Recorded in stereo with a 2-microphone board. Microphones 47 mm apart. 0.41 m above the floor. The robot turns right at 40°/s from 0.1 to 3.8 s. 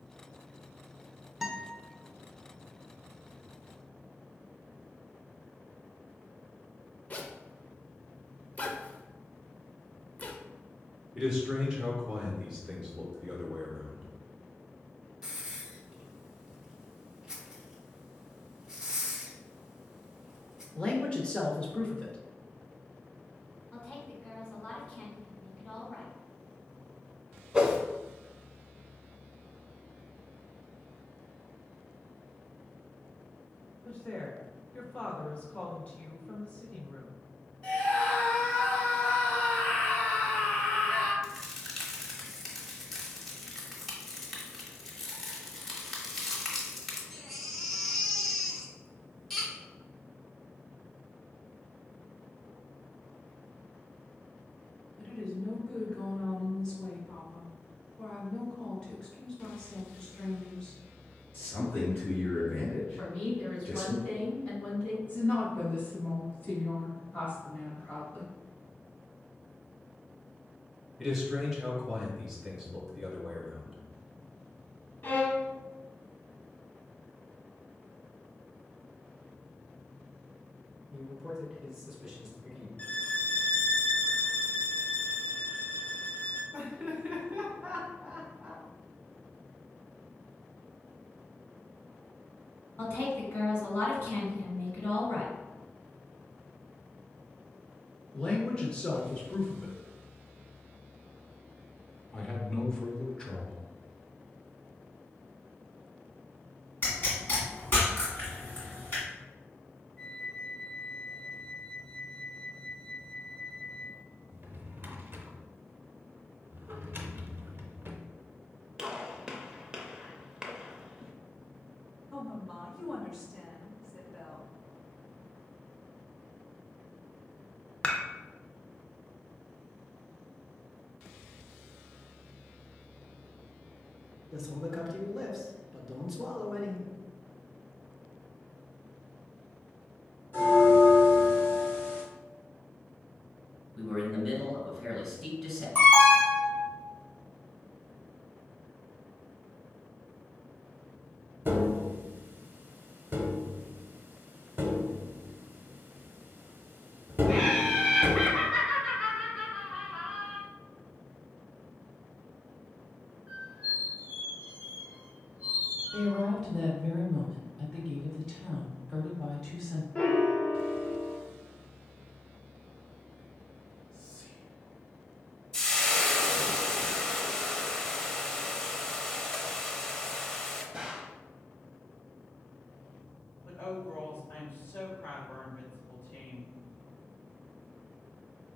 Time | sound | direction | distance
1.4 | a guitar | 10° right (ahead or behind) | 0.5 m
7.1 | a zipper | 30° left (ahead or behind) | 0.5 m
11.2 | a man speaking | 15° right (ahead or behind) | 0.8 m
15.2 | a hiss | 15° right (ahead or behind) | 0.9 m
20.8 | a man speaking | 20° left (ahead or behind) | 0.9 m
23.7 | a woman speaking | 30° left (ahead or behind) | 2.0 m
27.5 | a whoosh | 10° right (ahead or behind) | 0.8 m
33.9 | a woman speaking | 30° left (ahead or behind) | 1.0 m
37.6 | a scream | 20° left (ahead or behind) | 1.7 m
41.2 | a crack | 5° left (ahead or behind) | 1.1 m
47.1 | a baby crying | 5° left (ahead or behind) | 0.7 m
55.0 | a woman speaking | 15° left (ahead or behind) | 1.3 m
61.3 | a man speaking | 40° left (ahead or behind) | 1.8 m
63.0 | a woman speaking | 30° left (ahead or behind) | 1.9 m
65.1 | a woman speaking | 40° left (ahead or behind) | 1.9 m
71.0 | a man speaking | centre (ahead or behind) | 1.3 m
75.0 | a violin | 50° left (ahead or behind) | 0.6 m
80.9 | a man speaking | 5° right (ahead or behind) | 1.7 m
82.8 | a violin | 35° left (ahead or behind) | 0.7 m
86.5 | laughter | 30° right (ahead or behind) | 1.3 m
92.8 | a woman speaking | 60° left (ahead or behind) | 1.8 m
98.1 | a man speaking | 20° left (ahead or behind) | 0.9 m
102.1 | a man speaking | 15° left (ahead or behind) | 0.8 m
106.8 | a pop | 45° left (ahead or behind) | 2.0 m
110.0 | a flute | 15° left (ahead or behind) | 0.9 m
114.3 | a drawer | 50° right (ahead or behind) | 0.6 m
118.8 | a gunshot | 20° right (ahead or behind) | 0.6 m
122.1 | a woman speaking | centre (ahead or behind) | 1.2 m
127.8 | dishes clattering | 20° left (ahead or behind) | 0.5 m
134.3 | a man speaking | 5° right (ahead or behind) | 0.8 m
140.3 | a bell | 50° left (ahead or behind) | 1.6 m
143.8 | a man speaking | 5° left (ahead or behind) | 1.9 m
145.8 | an alarm | 35° left (ahead or behind) | 2.0 m
151.4 | tapping | 45° right (ahead or behind) | 0.5 m
157.3 | laughter | 10° left (ahead or behind) | 1.8 m
163.3 | a squeak | 20° right (ahead or behind) | 0.9 m
165.9 | a woman speaking | 5° left (ahead or behind) | 0.9 m
169.9 | a piano | 20° left (ahead or behind) | 0.6 m
173.9 | whispering | 20° left (ahead or behind) | 1.8 m
175.5 | frying | 15° left (ahead or behind) | 0.6 m
180.7 | a gunshot | 20° right (ahead or behind) | 0.5 m
183.4 | a woman speaking | 50° left (ahead or behind) | 1.6 m